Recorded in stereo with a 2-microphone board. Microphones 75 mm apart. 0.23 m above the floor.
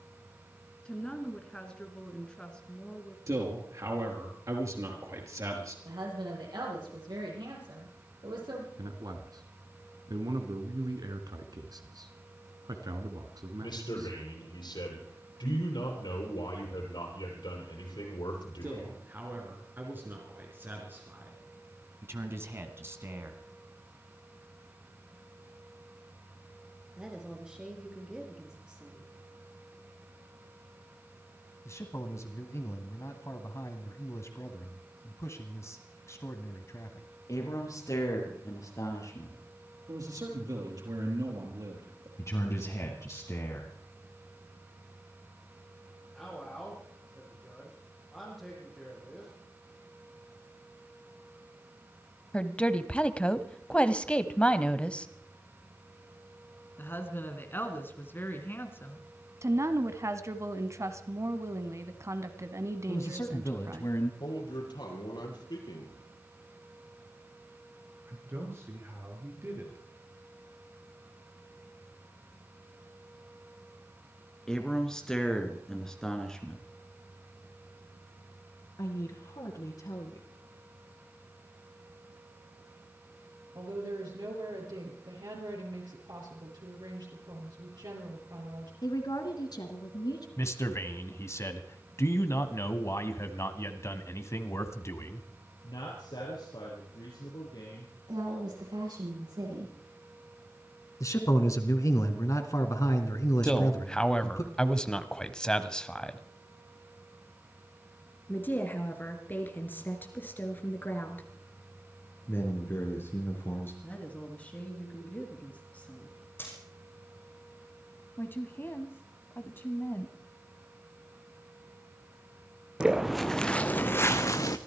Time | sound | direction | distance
0.8 | a woman speaking | 10° left (ahead or behind) | 2.5 m
3.3 | a man speaking | 45° right (ahead or behind) | 5 m
5.8 | a woman speaking | 80° right | 8.5 m
8.8 | a man speaking | 60° right (ahead or behind) | 2.5 m
13.6 | a man speaking | 80° left | 7.5 m
18.6 | a man speaking | 25° right (ahead or behind) | 3.5 m
22.0 | a man speaking | 35° right (ahead or behind) | 2.5 m
27.0 | a woman speaking | 10° right (ahead or behind) | 4.5 m
31.6 | a man speaking | 40° left (ahead or behind) | 1.7 m
37.3 | a man speaking | 50° left (ahead or behind) | 5.5 m
39.9 | a man speaking | 55° right (ahead or behind) | 6 m
42.2 | a man speaking | 45° left (ahead or behind) | 2 m
46.1 | a man speaking | centre (ahead or behind) | 9 m
52.3 | a woman speaking | 15° left (ahead or behind) | 1.0 m
56.8 | a woman speaking | 30° left (ahead or behind) | 2.5 m
59.4 | a woman speaking | 40° right (ahead or behind) | 1.6 m
62.9 | a man speaking | 40° left (ahead or behind) | 1.4 m
64.2 | a man speaking | 75° left (ahead or behind) | 6 m
68.1 | a man speaking | 35° right (ahead or behind) | 5 m
74.5 | a man speaking | 10° left (ahead or behind) | 2.5 m
78.8 | a woman speaking | 60° left (ahead or behind) | 3 m
83.5 | a woman speaking | 70° right (ahead or behind) | 6.5 m
88.8 | a woman speaking | 65° left (ahead or behind) | 3 m
90.4 | a man speaking | 40° left (ahead or behind) | 1.5 m
95.6 | a man speaking | 75° left (ahead or behind) | 6 m
98.1 | a woman speaking | 75° right (ahead or behind) | 10 m
101.0 | a man speaking | 45° left (ahead or behind) | 2 m
103.4 | a man speaking | 10° left (ahead or behind) | 1.1 m
108.3 | a woman speaking | 25° left (ahead or behind) | 3 m
112.3 | a man speaking | 30° left (ahead or behind) | 4.5 m
113.8 | a woman speaking | 20° left (ahead or behind) | 2.5 m
116.4 | a dropped coin | 30° left (ahead or behind) | 4.5 m
118.2 | a woman speaking | 30° left (ahead or behind) | 1.3 m
122.8 | footsteps | 10° right (ahead or behind) | 1.2 m